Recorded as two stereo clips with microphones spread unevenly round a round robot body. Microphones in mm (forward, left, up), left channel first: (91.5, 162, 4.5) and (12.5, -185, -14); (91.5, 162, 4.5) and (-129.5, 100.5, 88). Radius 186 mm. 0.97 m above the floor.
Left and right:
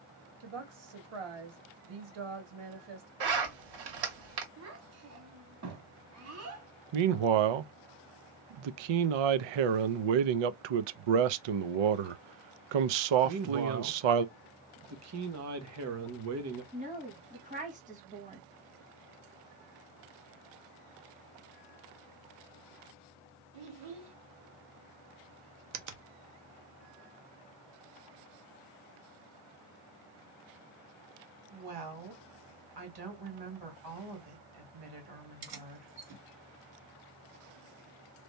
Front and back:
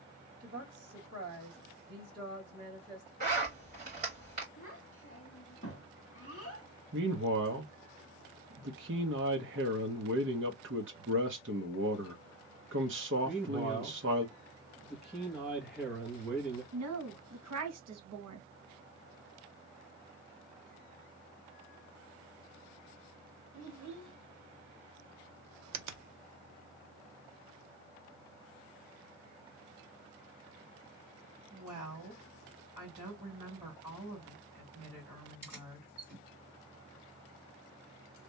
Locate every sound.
0.4 s a woman speaking: 100° right, 2 m
3.2 s a zipper: 95° right, 2 m
4.6 s a child speaking: 55° right, 1.6 m
6.9 s a man speaking: 105° right, 0.6 m
13.2 s a man speaking: 65° right, 1.1 m
16.7 s a woman speaking: 170° right, 1.2 m
23.5 s a child speaking: 130° right, 1.5 m
25.7 s a finger snap: 150° right, 0.5 m
31.5 s a woman speaking: 85° right, 2.5 m
35.4 s keys jangling: 80° right, 2.5 m